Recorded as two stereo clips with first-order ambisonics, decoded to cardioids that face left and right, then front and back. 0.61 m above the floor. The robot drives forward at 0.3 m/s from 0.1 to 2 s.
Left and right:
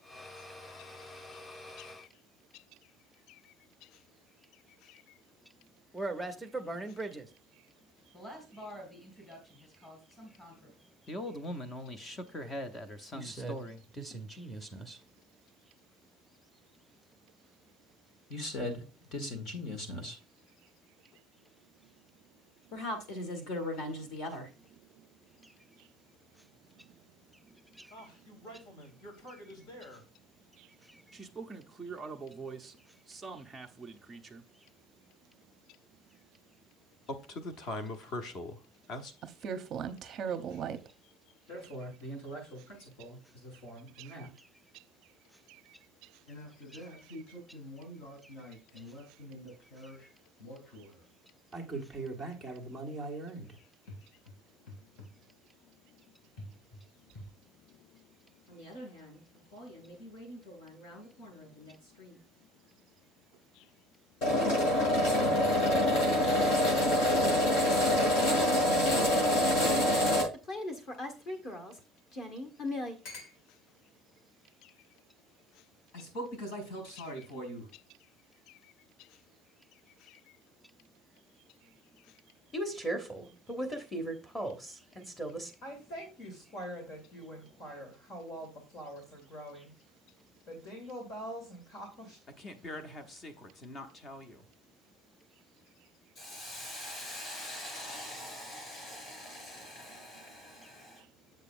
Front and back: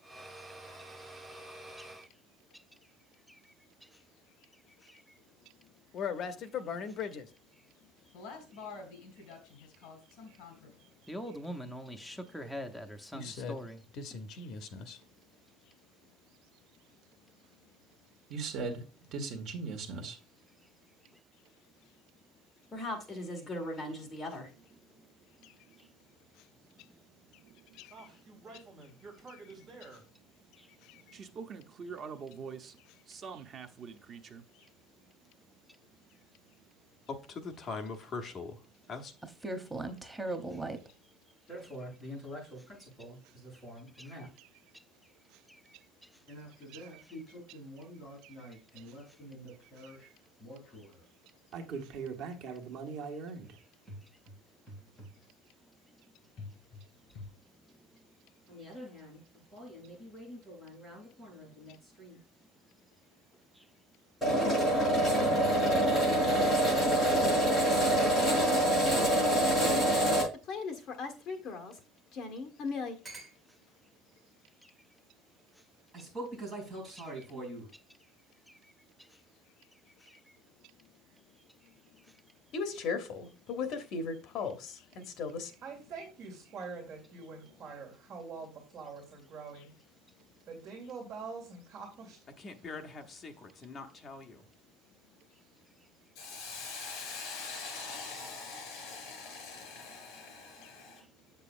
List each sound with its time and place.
5.9 s a man speaking: straight ahead, 0.7 m
8.1 s a woman speaking: 25° left, 3 m
11.1 s a man speaking: 85° left, 0.6 m
13.1 s a man speaking: 10° left, 0.8 m
18.3 s a man speaking: 135° left, 1.8 m
22.7 s a woman speaking: 70° left, 2 m
27.9 s a man speaking: 115° left, 4 m
31.1 s a man speaking: 170° right, 0.7 m
37.1 s a man speaking: 55° left, 1.0 m
39.2 s a woman speaking: 105° right, 0.8 m
41.5 s a man speaking: 90° left, 7 m
46.3 s a man speaking: 70° left, 4 m
51.5 s a man speaking: 175° left, 1.5 m
53.9 s footsteps: 100° left, 4 m; by 57.4 s 45° left, 4.5 m
58.5 s a woman speaking: 95° left, 6.5 m
64.2 s a drill: 85° left, 5.5 m
70.3 s a woman speaking: 45° left, 1.7 m
73.0 s a clink: 105° left, 1.6 m
75.9 s a man speaking: 105° left, 4 m
82.5 s a woman speaking: 15° left, 1.1 m
85.6 s a woman speaking: 130° left, 2.5 m
92.3 s a woman speaking: 50° left, 0.8 m
96.2 s a hiss: 40° left, 4 m